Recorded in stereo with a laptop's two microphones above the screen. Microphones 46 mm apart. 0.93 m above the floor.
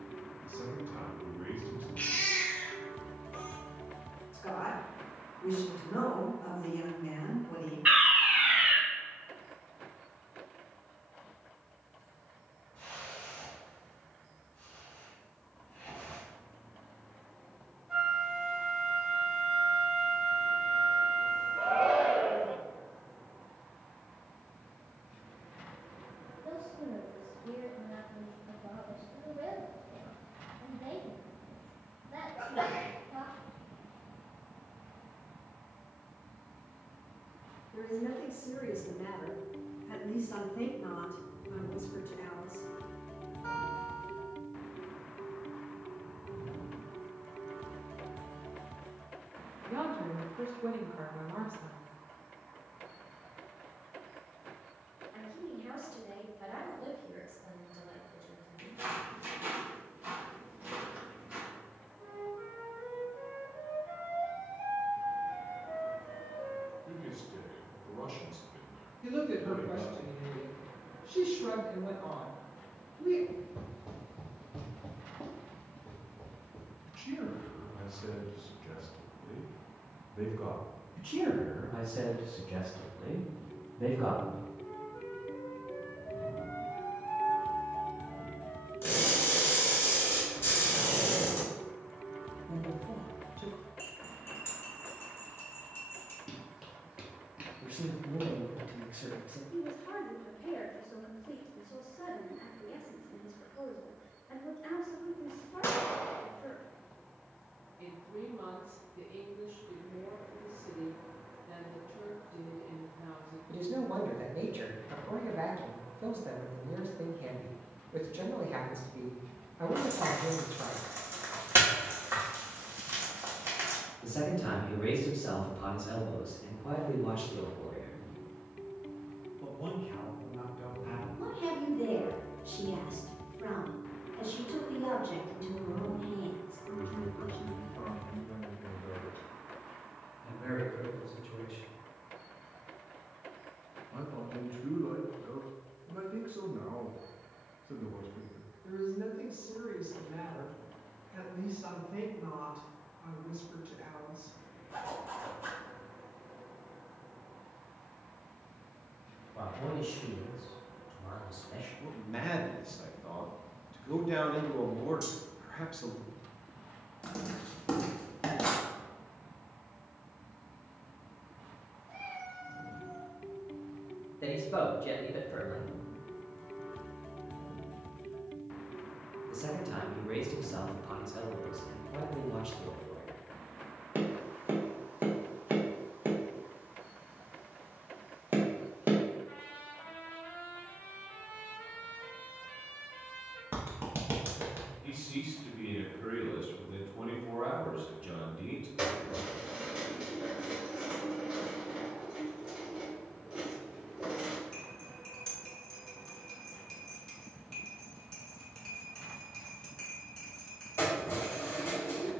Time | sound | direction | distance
0.4 | a man speaking | 50° right (ahead or behind) | 1.1 m
2.0 | a baby crying | 35° left (ahead or behind) | 0.6 m
4.3 | a woman speaking | 65° left (ahead or behind) | 1.4 m
7.8 | a fire alarm | 30° right (ahead or behind) | 1.3 m
12.8 | a whoosh | 30° left (ahead or behind) | 1.5 m
17.9 | a flute | 20° right (ahead or behind) | 1.1 m
21.6 | a shout | 15° right (ahead or behind) | 0.5 m
26.4 | a woman speaking | 40° right (ahead or behind) | 0.5 m
32.4 | a sneeze | 30° left (ahead or behind) | 1.4 m
37.7 | a woman speaking | 50° left (ahead or behind) | 0.6 m
43.4 | a guitar | 35° left (ahead or behind) | 1.6 m
49.6 | a woman speaking | 55° right (ahead or behind) | 0.7 m
55.1 | a woman speaking | 55° right (ahead or behind) | 2.0 m
58.6 | footsteps | 55° right (ahead or behind) | 1.5 m
62.0 | a flute | 45° right (ahead or behind) | 1.2 m
66.9 | a man speaking | centre (ahead or behind) | 0.9 m
69.0 | a woman speaking | 15° right (ahead or behind) | 1.5 m
73.3 | footsteps | 30° right (ahead or behind) | 1.2 m
76.9 | a man speaking | 10° right (ahead or behind) | 0.6 m
81.0 | a man speaking | 40° right (ahead or behind) | 1.7 m
84.6 | a flute | 70° left (ahead or behind) | 1.3 m
88.8 | crushing | 65° left (ahead or behind) | 1.9 m
92.5 | a woman speaking | 55° right (ahead or behind) | 0.8 m
93.8 | cutlery clinking | 75° left (ahead or behind) | 1.9 m
96.3 | running footsteps | 10° left (ahead or behind) | 1.1 m
97.6 | a man speaking | 35° right (ahead or behind) | 0.8 m
99.5 | a woman speaking | 25° left (ahead or behind) | 1.5 m
105.6 | a gunshot | 70° left (ahead or behind) | 0.6 m
107.8 | a woman speaking | 50° right (ahead or behind) | 0.8 m
113.5 | a man speaking | 55° right (ahead or behind) | 1.0 m
119.8 | frying | 65° right (ahead or behind) | 1.2 m
124.0 | a man speaking | 25° left (ahead or behind) | 1.4 m
129.4 | a man speaking | 25° left (ahead or behind) | 0.8 m
131.2 | a woman speaking | 55° right (ahead or behind) | 1.4 m
136.7 | a man speaking | 40° left (ahead or behind) | 0.5 m
140.2 | a man speaking | 5° left (ahead or behind) | 1.4 m
143.9 | a man speaking | 40° right (ahead or behind) | 0.7 m
148.6 | a woman speaking | 35° right (ahead or behind) | 0.9 m
154.7 | a zipper | 65° right (ahead or behind) | 1.3 m
159.3 | a man speaking | 15° left (ahead or behind) | 1.8 m
161.8 | a man speaking | 15° left (ahead or behind) | 0.8 m
165.0 | cutlery clinking | 20° right (ahead or behind) | 1.8 m
167.0 | writing | 20° left (ahead or behind) | 0.8 m
171.9 | a cat meowing | 15° right (ahead or behind) | 1.0 m
174.2 | a man speaking | 65° left (ahead or behind) | 0.8 m
179.3 | a man speaking | 15° right (ahead or behind) | 0.7 m
183.9 | tapping | 45° right (ahead or behind) | 0.6 m
189.3 | a trumpet | 55° left (ahead or behind) | 1.9 m
193.5 | a clap | 60° right (ahead or behind) | 0.6 m
194.8 | a man speaking | 30° right (ahead or behind) | 1.9 m
198.8 | keys jangling | 25° right (ahead or behind) | 1.9 m
204.5 | cutlery clinking | 15° left (ahead or behind) | 0.7 m
210.8 | keys jangling | 65° left (ahead or behind) | 1.5 m